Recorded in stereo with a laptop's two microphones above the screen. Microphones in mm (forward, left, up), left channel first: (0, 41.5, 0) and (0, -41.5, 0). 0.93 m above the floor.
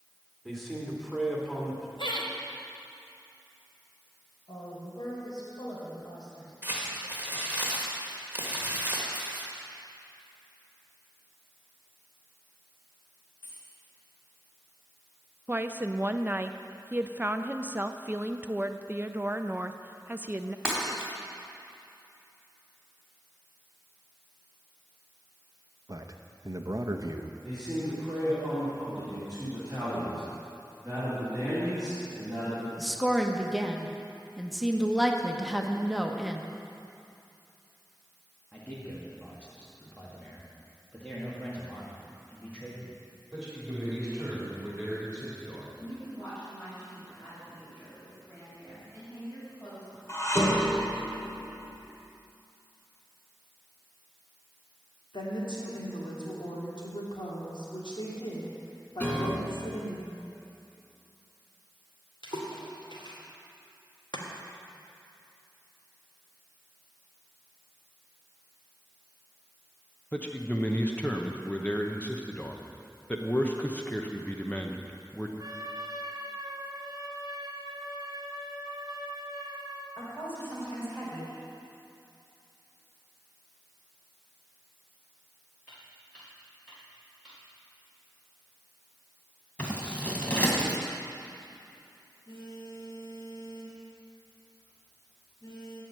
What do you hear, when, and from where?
0.5 s a man speaking: centre (ahead or behind), 2.5 m
2.0 s laughter: 70° left (ahead or behind), 1.4 m
4.5 s a woman speaking: 50° left (ahead or behind), 3.5 m
6.6 s crumpling: 25° right (ahead or behind), 1.3 m
13.4 s keys jangling: 30° right (ahead or behind), 2.5 m
15.5 s a woman speaking: 25° right (ahead or behind), 0.5 m
20.6 s breaking glass: 5° left (ahead or behind), 3.5 m
25.9 s a man speaking: 45° right (ahead or behind), 0.7 m
27.4 s a man speaking: 5° right (ahead or behind), 3 m
32.8 s a woman speaking: 5° right (ahead or behind), 1.1 m
38.5 s a man speaking: 20° left (ahead or behind), 1.8 m
43.3 s a man speaking: 10° right (ahead or behind), 3.5 m
45.8 s a woman speaking: 15° left (ahead or behind), 4.5 m
50.1 s dishes clattering: 35° left (ahead or behind), 1.9 m
55.1 s a woman speaking: 75° left (ahead or behind), 2.5 m
59.0 s a piano: 20° left (ahead or behind), 2 m
62.2 s a splash: 85° left, 2 m
64.1 s chopping: 65° left (ahead or behind), 1.4 m
70.1 s a man speaking: 20° left (ahead or behind), 0.7 m
75.4 s a trumpet: 50° right (ahead or behind), 1.0 m
80.0 s a woman speaking: 30° left (ahead or behind), 3.5 m
85.7 s footsteps: 20° left (ahead or behind), 3 m; by 87.4 s centre (ahead or behind), 4 m
89.6 s scissors: 15° left (ahead or behind), 1.9 m
92.2 s a phone buzzing: 85° left, 1.9 m